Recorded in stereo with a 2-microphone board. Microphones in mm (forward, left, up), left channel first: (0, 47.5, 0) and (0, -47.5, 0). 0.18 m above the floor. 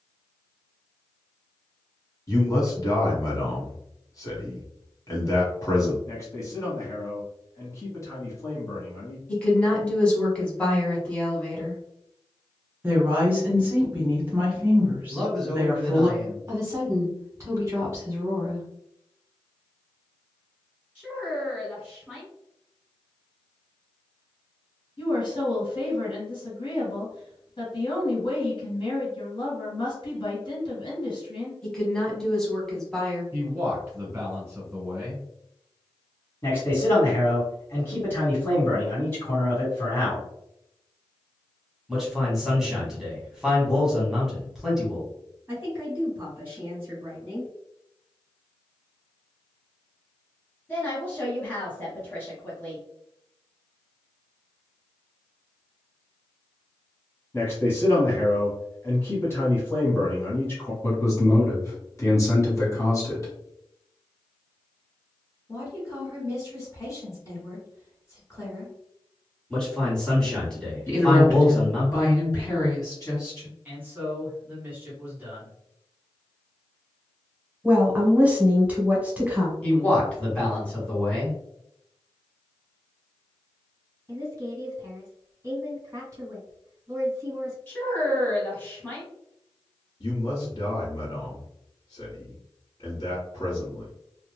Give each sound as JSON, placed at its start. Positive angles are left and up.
{"t": 2.3, "sound": "a man speaking", "side_deg": 35, "distance_m": 1.3}
{"t": 6.1, "sound": "a man speaking", "side_deg": 30, "distance_m": 1.2}
{"t": 9.3, "sound": "a woman speaking", "side_deg": 10, "distance_m": 1.0}
{"t": 12.8, "sound": "a woman speaking", "side_deg": -20, "distance_m": 1.0}
{"t": 15.1, "sound": "a man speaking", "side_deg": 0, "distance_m": 1.3}
{"t": 16.5, "sound": "a woman speaking", "side_deg": -30, "distance_m": 1.5}
{"t": 20.9, "sound": "a woman speaking", "side_deg": 0, "distance_m": 1.6}
{"t": 25.0, "sound": "a woman speaking", "side_deg": 55, "distance_m": 1.9}
{"t": 31.6, "sound": "a woman speaking", "side_deg": 5, "distance_m": 1.0}
{"t": 33.3, "sound": "a man speaking", "side_deg": -20, "distance_m": 1.3}
{"t": 36.4, "sound": "a man speaking", "side_deg": 25, "distance_m": 1.6}
{"t": 41.9, "sound": "a man speaking", "side_deg": -5, "distance_m": 1.2}
{"t": 45.5, "sound": "a woman speaking", "side_deg": -20, "distance_m": 1.8}
{"t": 50.7, "sound": "a woman speaking", "side_deg": 20, "distance_m": 1.1}
{"t": 57.3, "sound": "a man speaking", "side_deg": 25, "distance_m": 1.1}
{"t": 60.8, "sound": "a man speaking", "side_deg": 30, "distance_m": 1.3}
{"t": 65.5, "sound": "a woman speaking", "side_deg": 30, "distance_m": 1.5}
{"t": 69.5, "sound": "a man speaking", "side_deg": 5, "distance_m": 1.7}
{"t": 70.9, "sound": "a woman speaking", "side_deg": 30, "distance_m": 1.6}
{"t": 73.7, "sound": "a man speaking", "side_deg": -20, "distance_m": 1.5}
{"t": 77.6, "sound": "a woman speaking", "side_deg": -15, "distance_m": 1.0}
{"t": 79.6, "sound": "a man speaking", "side_deg": 15, "distance_m": 1.7}
{"t": 84.1, "sound": "a woman speaking", "side_deg": -30, "distance_m": 1.9}
{"t": 87.7, "sound": "a woman speaking", "side_deg": 20, "distance_m": 1.1}
{"t": 90.0, "sound": "a man speaking", "side_deg": 40, "distance_m": 1.5}